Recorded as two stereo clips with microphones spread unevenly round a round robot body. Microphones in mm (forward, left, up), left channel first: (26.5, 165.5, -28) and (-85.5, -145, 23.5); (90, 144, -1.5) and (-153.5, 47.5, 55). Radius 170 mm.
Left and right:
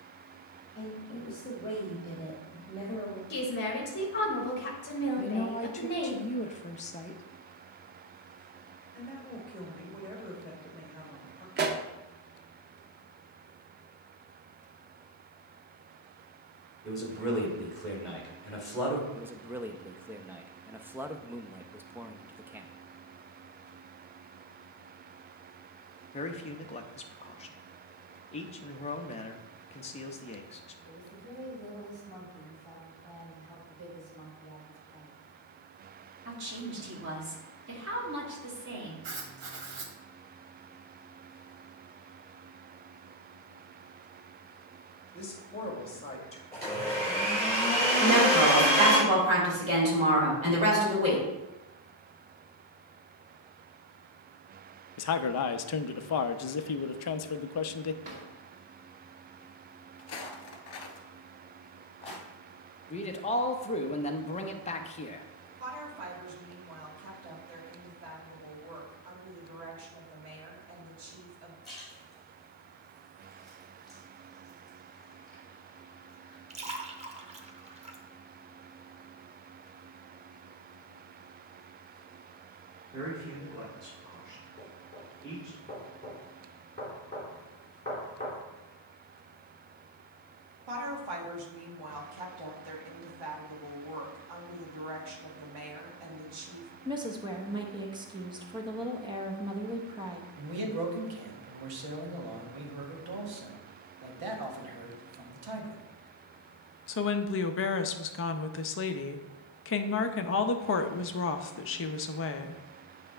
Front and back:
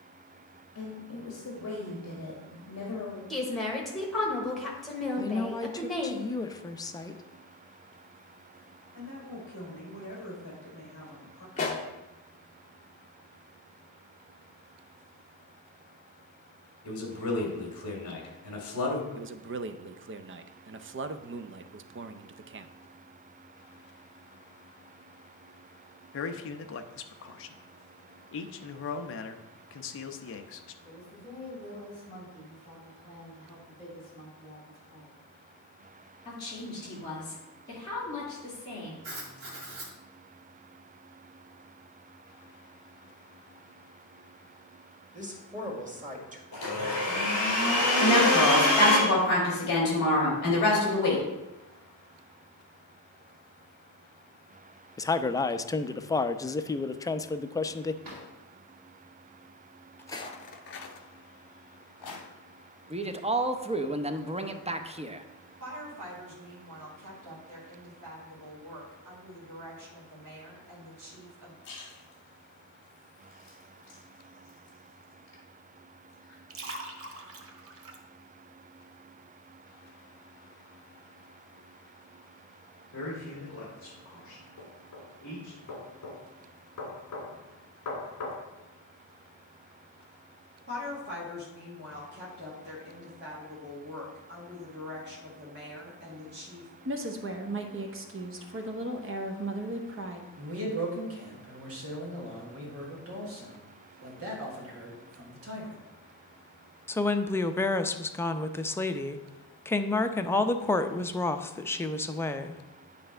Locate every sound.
0.8 s a woman speaking: 5° right, 1.4 m
3.3 s a woman speaking: 95° left, 1.2 m
5.2 s a woman speaking: 55° left, 0.6 m
8.9 s a woman speaking: 30° right, 3 m
11.6 s a pop: 55° right, 0.5 m
16.8 s a man speaking: 20° right, 2 m
19.1 s a man speaking: 160° left, 0.5 m
26.1 s a man speaking: 5° left, 0.6 m
30.8 s a woman speaking: 50° right, 3.5 m
36.2 s a woman speaking: 50° right, 2 m
39.0 s writing: 125° right, 1.9 m
45.1 s a man speaking: 135° left, 1.9 m
46.5 s a blender: 20° right, 4 m
48.0 s a woman speaking: 35° right, 3.5 m
55.0 s a man speaking: 90° left, 0.5 m
58.0 s a drawer: 165° right, 2.5 m
60.0 s footsteps: 115° left, 1.1 m; by 62.3 s 10° right, 1.9 m
62.9 s a man speaking: 130° left, 0.7 m
65.6 s a woman speaking: 120° right, 2 m
71.6 s a splash: 15° right, 2 m
76.5 s a splash: 175° right, 0.8 m
82.9 s a man speaking: 35° right, 2.5 m
84.6 s knocking: 5° right, 2 m
90.7 s a woman speaking: 95° right, 1.7 m
96.8 s a woman speaking: 170° left, 1.0 m
100.4 s a man speaking: 115° right, 1.5 m
106.9 s a woman speaking: 90° left, 0.6 m